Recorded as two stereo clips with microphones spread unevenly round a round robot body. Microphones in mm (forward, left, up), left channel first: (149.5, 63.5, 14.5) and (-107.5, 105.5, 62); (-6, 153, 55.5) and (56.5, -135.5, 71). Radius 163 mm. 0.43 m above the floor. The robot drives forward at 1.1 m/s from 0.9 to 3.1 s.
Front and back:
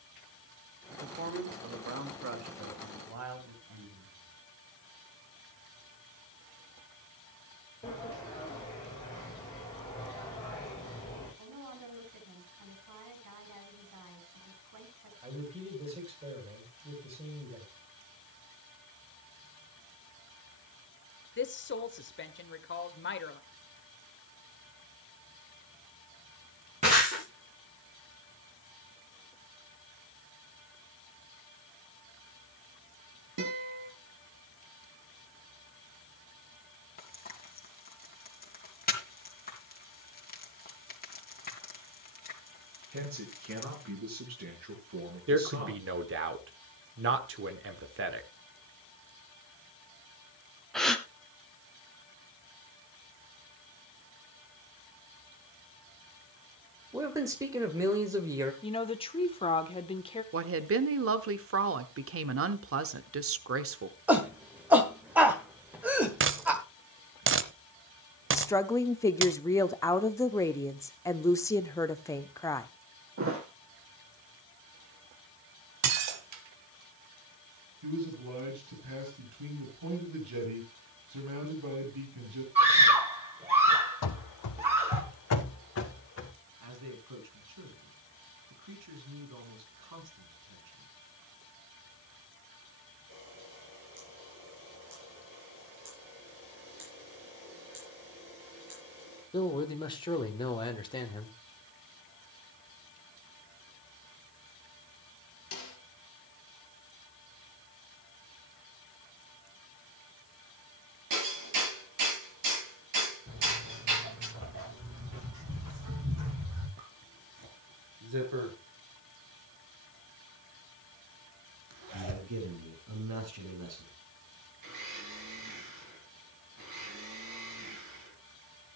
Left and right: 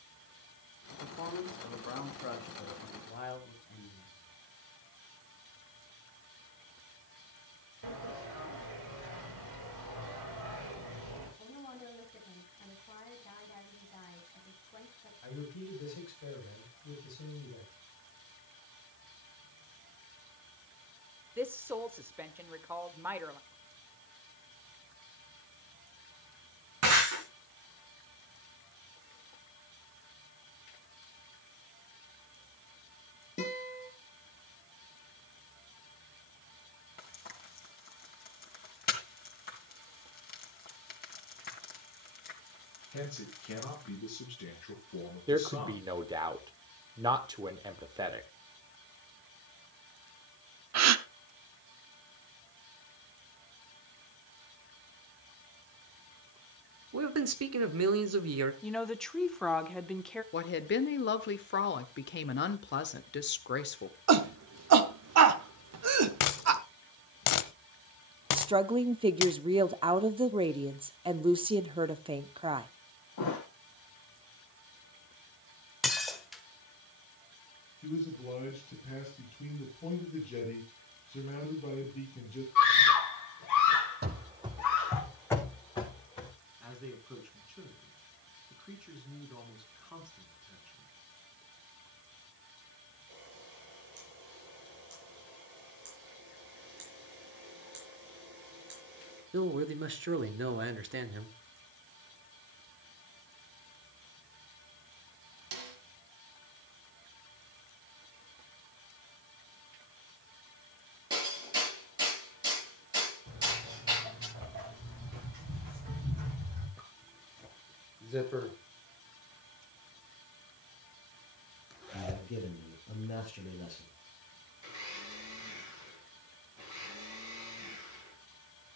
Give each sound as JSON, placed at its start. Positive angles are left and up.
{"t": 0.9, "sound": "a man speaking", "azimuth_deg": 115, "distance_m": 2.0}
{"t": 7.8, "sound": "a sliding door", "azimuth_deg": -90, "distance_m": 6.5}
{"t": 11.4, "sound": "a woman speaking", "azimuth_deg": 170, "distance_m": 5.5}
{"t": 15.2, "sound": "a man speaking", "azimuth_deg": 100, "distance_m": 3.5}
{"t": 21.4, "sound": "a woman speaking", "azimuth_deg": 5, "distance_m": 1.3}
{"t": 26.8, "sound": "breaking glass", "azimuth_deg": -120, "distance_m": 8.5}
{"t": 33.4, "sound": "a guitar", "azimuth_deg": 170, "distance_m": 4.0}
{"t": 37.0, "sound": "frying", "azimuth_deg": 45, "distance_m": 3.0}
{"t": 42.9, "sound": "a man speaking", "azimuth_deg": 145, "distance_m": 4.5}
{"t": 45.3, "sound": "a man speaking", "azimuth_deg": -150, "distance_m": 1.3}
{"t": 50.7, "sound": "a gasp", "azimuth_deg": -90, "distance_m": 0.8}
{"t": 56.9, "sound": "a man speaking", "azimuth_deg": -105, "distance_m": 1.3}
{"t": 58.6, "sound": "a woman speaking", "azimuth_deg": 20, "distance_m": 1.4}
{"t": 60.3, "sound": "a woman speaking", "azimuth_deg": 140, "distance_m": 1.1}
{"t": 64.1, "sound": "a shout", "azimuth_deg": -100, "distance_m": 1.3}
{"t": 66.2, "sound": "a dropped coin", "azimuth_deg": 125, "distance_m": 1.0}
{"t": 68.3, "sound": "a woman speaking", "azimuth_deg": -25, "distance_m": 0.8}
{"t": 73.2, "sound": "a thud", "azimuth_deg": 135, "distance_m": 3.5}
{"t": 75.8, "sound": "dishes clattering", "azimuth_deg": -170, "distance_m": 1.3}
{"t": 77.8, "sound": "a man speaking", "azimuth_deg": 170, "distance_m": 4.0}
{"t": 82.5, "sound": "a scream", "azimuth_deg": 100, "distance_m": 2.5}
{"t": 84.0, "sound": "running footsteps", "azimuth_deg": -25, "distance_m": 1.1}
{"t": 86.6, "sound": "a man speaking", "azimuth_deg": -165, "distance_m": 5.0}
{"t": 93.1, "sound": "a camera shutter", "azimuth_deg": -135, "distance_m": 6.0}
{"t": 99.3, "sound": "a man speaking", "azimuth_deg": -55, "distance_m": 1.4}
{"t": 105.5, "sound": "a snare drum", "azimuth_deg": -70, "distance_m": 3.5}
{"t": 111.1, "sound": "hammering", "azimuth_deg": -155, "distance_m": 9.5}
{"t": 113.3, "sound": "footsteps", "azimuth_deg": -130, "distance_m": 9.5}
{"t": 116.8, "sound": "a zipper", "azimuth_deg": -170, "distance_m": 2.0}
{"t": 121.9, "sound": "a man speaking", "azimuth_deg": 170, "distance_m": 6.0}
{"t": 124.6, "sound": "a blender", "azimuth_deg": -155, "distance_m": 9.0}